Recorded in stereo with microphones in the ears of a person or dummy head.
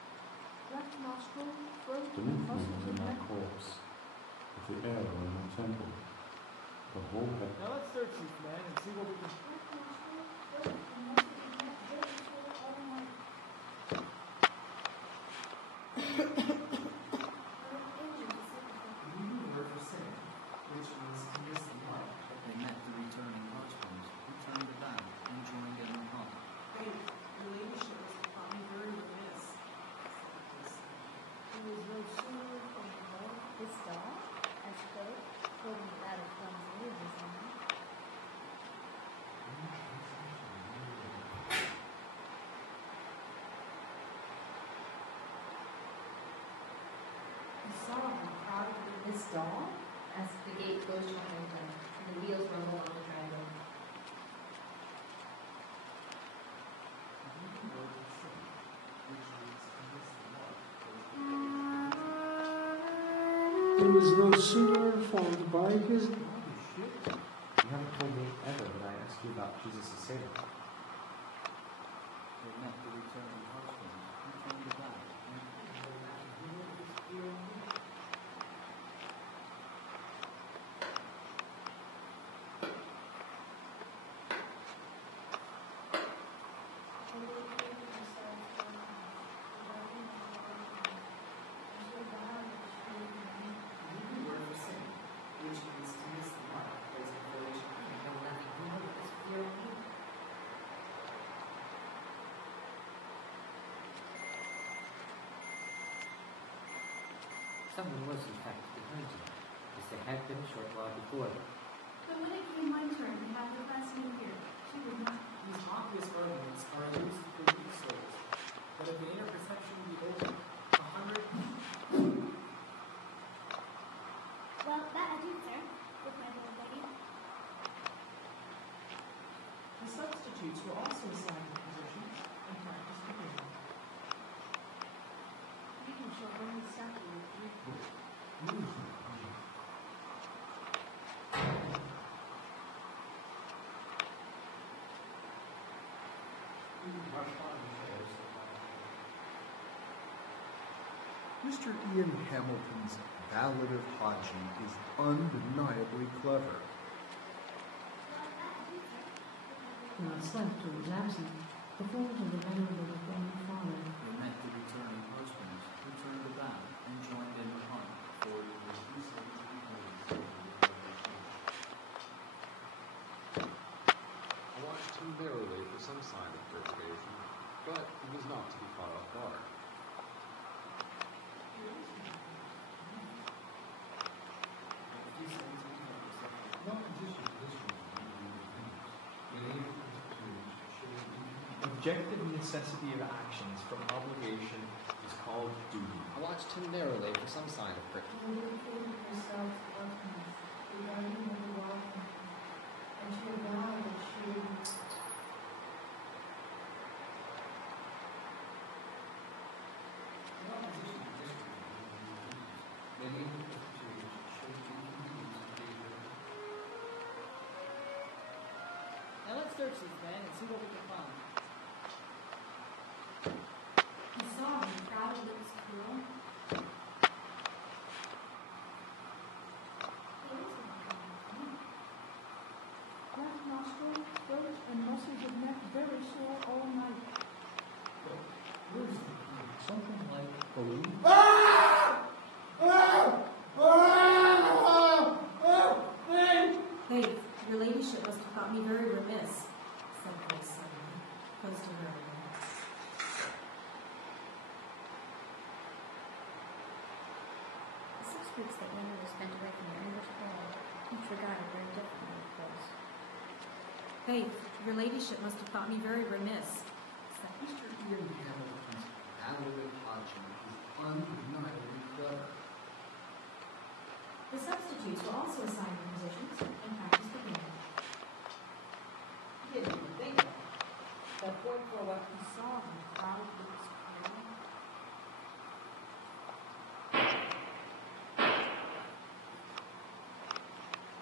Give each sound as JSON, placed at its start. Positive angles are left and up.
{"t": 0.7, "sound": "a woman speaking", "side_deg": 10, "distance_m": 0.7}
{"t": 2.2, "sound": "a man speaking", "side_deg": 20, "distance_m": 0.9}
{"t": 7.6, "sound": "a man speaking", "side_deg": 10, "distance_m": 0.6}
{"t": 9.4, "sound": "a woman speaking", "side_deg": -50, "distance_m": 1.2}
{"t": 16.0, "sound": "a cough", "side_deg": 20, "distance_m": 0.6}
{"t": 17.6, "sound": "a woman speaking", "side_deg": 5, "distance_m": 3.0}
{"t": 19.0, "sound": "a man speaking", "side_deg": 50, "distance_m": 1.7}
{"t": 22.4, "sound": "a man speaking", "side_deg": -75, "distance_m": 0.7}
{"t": 26.7, "sound": "a woman speaking", "side_deg": 80, "distance_m": 1.5}
{"t": 31.5, "sound": "a woman speaking", "side_deg": 15, "distance_m": 0.8}
{"t": 33.6, "sound": "a woman speaking", "side_deg": 5, "distance_m": 0.7}
{"t": 39.4, "sound": "a man speaking", "side_deg": 5, "distance_m": 3.0}
{"t": 41.3, "sound": "a crack", "side_deg": 0, "distance_m": 3.0}
{"t": 47.6, "sound": "a woman speaking", "side_deg": 80, "distance_m": 1.6}
{"t": 49.0, "sound": "a woman speaking", "side_deg": -20, "distance_m": 1.4}
{"t": 50.5, "sound": "a woman speaking", "side_deg": -65, "distance_m": 1.4}
{"t": 57.2, "sound": "a man speaking", "side_deg": -25, "distance_m": 0.8}
{"t": 61.1, "sound": "a flute", "side_deg": 60, "distance_m": 0.8}
{"t": 63.8, "sound": "a woman speaking", "side_deg": -25, "distance_m": 0.7}
{"t": 66.2, "sound": "a man speaking", "side_deg": 55, "distance_m": 0.6}
{"t": 67.6, "sound": "a man speaking", "side_deg": -5, "distance_m": 0.6}
{"t": 72.4, "sound": "a man speaking", "side_deg": -20, "distance_m": 0.7}
{"t": 75.5, "sound": "a man speaking", "side_deg": -15, "distance_m": 3.5}
{"t": 80.8, "sound": "a clap", "side_deg": -30, "distance_m": 1.2}
{"t": 87.0, "sound": "a woman speaking", "side_deg": -20, "distance_m": 3.5}
{"t": 93.8, "sound": "a man speaking", "side_deg": -30, "distance_m": 2.0}
{"t": 97.8, "sound": "a man speaking", "side_deg": -70, "distance_m": 1.1}
{"t": 104.2, "sound": "a ringtone", "side_deg": -10, "distance_m": 1.3}
{"t": 107.7, "sound": "a man speaking", "side_deg": 5, "distance_m": 0.7}
{"t": 112.1, "sound": "a woman speaking", "side_deg": 70, "distance_m": 1.7}
{"t": 115.4, "sound": "a man speaking", "side_deg": -75, "distance_m": 1.4}
{"t": 121.3, "sound": "a whoosh", "side_deg": 65, "distance_m": 1.1}
{"t": 124.6, "sound": "a woman speaking", "side_deg": -30, "distance_m": 0.8}
{"t": 129.8, "sound": "a woman speaking", "side_deg": -20, "distance_m": 1.4}
{"t": 135.8, "sound": "a woman speaking", "side_deg": -15, "distance_m": 0.7}
{"t": 137.6, "sound": "a man speaking", "side_deg": -20, "distance_m": 0.9}
{"t": 141.3, "sound": "a door slam", "side_deg": 15, "distance_m": 3.5}
{"t": 146.8, "sound": "a man speaking", "side_deg": -15, "distance_m": 3.0}
{"t": 151.4, "sound": "a man speaking", "side_deg": 45, "distance_m": 0.6}
{"t": 158.1, "sound": "a woman speaking", "side_deg": 45, "distance_m": 2.5}
{"t": 160.0, "sound": "a woman speaking", "side_deg": 5, "distance_m": 0.8}
{"t": 164.0, "sound": "a man speaking", "side_deg": -70, "distance_m": 1.0}
{"t": 168.5, "sound": "a man speaking", "side_deg": 60, "distance_m": 2.0}
{"t": 174.6, "sound": "a man speaking", "side_deg": -20, "distance_m": 0.7}
{"t": 181.5, "sound": "a woman speaking", "side_deg": 0, "distance_m": 1.2}
{"t": 184.9, "sound": "a man speaking", "side_deg": 70, "distance_m": 1.4}
{"t": 186.6, "sound": "a man speaking", "side_deg": 15, "distance_m": 2.5}
{"t": 191.5, "sound": "a man speaking", "side_deg": -5, "distance_m": 0.9}
{"t": 196.2, "sound": "a man speaking", "side_deg": 25, "distance_m": 0.6}
{"t": 198.1, "sound": "a woman speaking", "side_deg": 20, "distance_m": 3.5}
{"t": 204.6, "sound": "a clink", "side_deg": -10, "distance_m": 2.5}
{"t": 210.4, "sound": "a man speaking", "side_deg": 35, "distance_m": 2.5}
{"t": 216.2, "sound": "a flute", "side_deg": 30, "distance_m": 2.5}
{"t": 219.2, "sound": "a man speaking", "side_deg": 30, "distance_m": 0.6}
{"t": 224.2, "sound": "a woman speaking", "side_deg": 55, "distance_m": 1.8}
{"t": 230.2, "sound": "a woman speaking", "side_deg": 0, "distance_m": 2.5}
{"t": 233.2, "sound": "a woman speaking", "side_deg": 55, "distance_m": 0.5}
{"t": 238.0, "sound": "a man speaking", "side_deg": 35, "distance_m": 2.0}
{"t": 239.6, "sound": "a man speaking", "side_deg": -40, "distance_m": 0.8}
{"t": 241.0, "sound": "a scream", "side_deg": -60, "distance_m": 1.2}
{"t": 246.9, "sound": "a woman speaking", "side_deg": -85, "distance_m": 0.9}
{"t": 252.3, "sound": "tearing paper", "side_deg": -70, "distance_m": 1.2}
{"t": 258.0, "sound": "a woman speaking", "side_deg": -45, "distance_m": 0.7}
{"t": 264.1, "sound": "a woman speaking", "side_deg": 75, "distance_m": 0.7}
{"t": 267.4, "sound": "a man speaking", "side_deg": 60, "distance_m": 1.3}
{"t": 274.3, "sound": "a woman speaking", "side_deg": 10, "distance_m": 1.7}
{"t": 279.4, "sound": "a woman speaking", "side_deg": 0, "distance_m": 3.0}
{"t": 282.1, "sound": "a woman speaking", "side_deg": -70, "distance_m": 0.8}
{"t": 286.9, "sound": "a gunshot", "side_deg": -50, "distance_m": 1.3}